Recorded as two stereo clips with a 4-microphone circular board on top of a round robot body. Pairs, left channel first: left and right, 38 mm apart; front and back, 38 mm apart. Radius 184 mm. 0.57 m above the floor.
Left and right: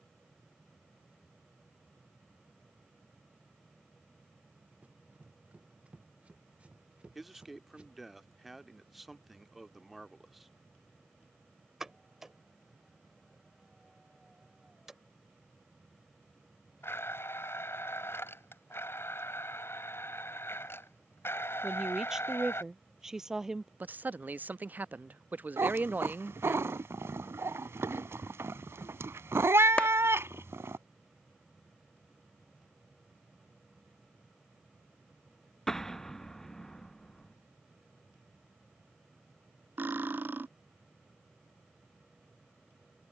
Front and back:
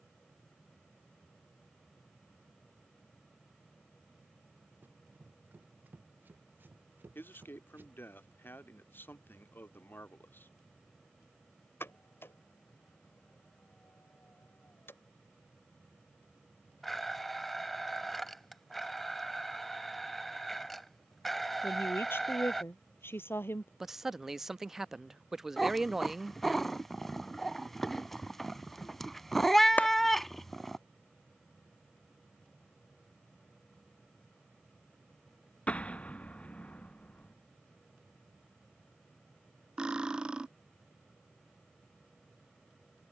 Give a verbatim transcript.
His escape from death had in it something of the marvelous. When he reached the river, she saw him. But suddenly something happened, which was very annoying.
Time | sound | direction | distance
4.8 | running footsteps | 140° right | ?
7.2 | a man speaking | straight ahead | ?
11.8 | a pop | 5° right | ?
16.8 | a blender | 85° left | ?
21.6 | a woman speaking | 10° right | ?
23.8 | a man speaking | 105° right | ?
25.6 | a cat meowing | 85° right | ?
29.8 | a clap | 35° left | ?
35.7 | an explosion | 20° left | ?
39.8 | cutlery clinking | 115° right | ?